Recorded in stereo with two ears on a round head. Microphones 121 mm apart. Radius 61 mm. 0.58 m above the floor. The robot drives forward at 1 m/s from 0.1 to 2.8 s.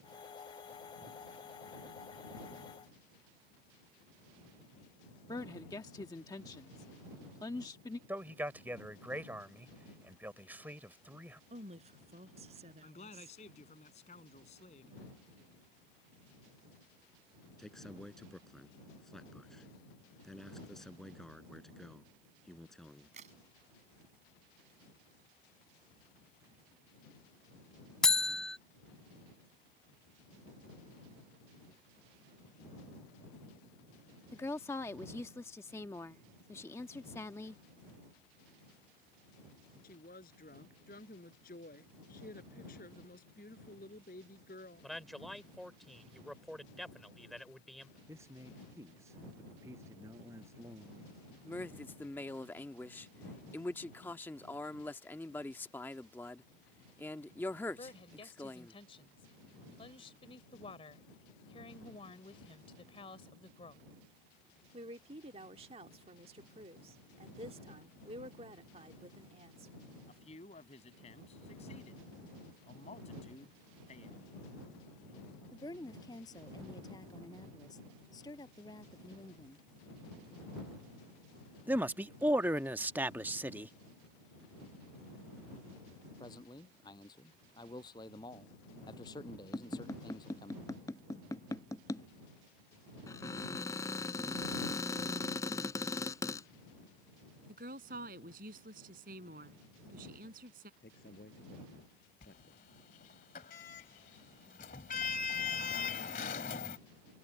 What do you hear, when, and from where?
5.3 s a woman speaking: 30° left (ahead or behind)
8.1 s a man speaking: 15° right (ahead or behind)
11.5 s a woman speaking: 50° right (ahead or behind)
12.8 s a man speaking: 50° left (ahead or behind)
17.6 s a man speaking: centre (ahead or behind)
23.1 s a crack: 55° right (ahead or behind)
28.0 s a buzzer: 5° left (ahead or behind)
34.3 s a woman speaking: 20° left (ahead or behind)
39.8 s a woman speaking: 65° left (ahead or behind)
44.8 s a man speaking: centre (ahead or behind)
48.1 s a man speaking: 20° right (ahead or behind)
51.5 s a man speaking: 15° left (ahead or behind)
57.8 s a woman speaking: 45° left (ahead or behind)
64.7 s a woman speaking: 45° right (ahead or behind)
70.1 s a man speaking: 55° left (ahead or behind)
75.5 s a woman speaking: 25° left (ahead or behind)
81.7 s a man speaking: 15° right (ahead or behind)
86.2 s a man speaking: 30° left (ahead or behind)
89.5 s tapping: 25° left (ahead or behind)
93.1 s a cupboard door: 20° left (ahead or behind)
97.5 s a woman speaking: 75° right (ahead or behind)
100.8 s a man speaking: 75° left (ahead or behind)
102.2 s a sliding door: 70° left (ahead or behind)